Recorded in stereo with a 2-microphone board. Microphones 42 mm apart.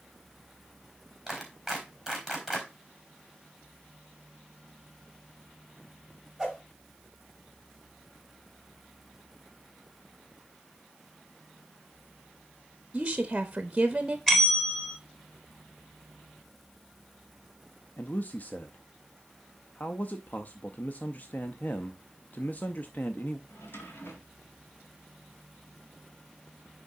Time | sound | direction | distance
1.3 | a clap | centre (ahead or behind) | 3.5 m
6.4 | a whoosh | centre (ahead or behind) | 3 m
12.9 | a woman speaking | 20° right (ahead or behind) | 0.8 m
14.3 | a bell | 10° left (ahead or behind) | 1.7 m
18.0 | a man speaking | 45° left (ahead or behind) | 0.6 m
23.5 | a drawer | 70° left (ahead or behind) | 1.9 m